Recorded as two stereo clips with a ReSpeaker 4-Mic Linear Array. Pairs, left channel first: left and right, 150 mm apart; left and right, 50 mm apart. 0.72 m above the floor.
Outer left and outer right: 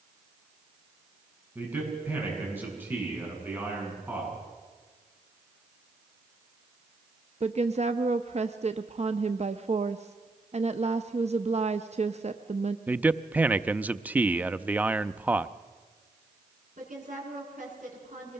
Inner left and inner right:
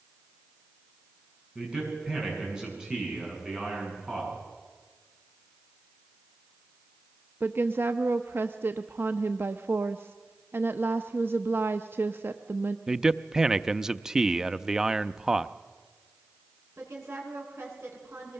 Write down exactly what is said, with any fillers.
They dipped pannikins of tea out of the iron pot. But Gonzaguro pressed it upon him by force, and at last he was obliged to accept the money. They dipped pannikins of tea out of the iron pot. But Gonzaguro pressed it upon him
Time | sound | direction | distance
1.6 | a man speaking | 15° right (ahead or behind) | 8 m
7.4 | a woman speaking | 50° right (ahead or behind) | 0.7 m
12.9 | a man speaking | 10° right (ahead or behind) | 0.6 m
16.8 | a woman speaking | 60° right (ahead or behind) | 7 m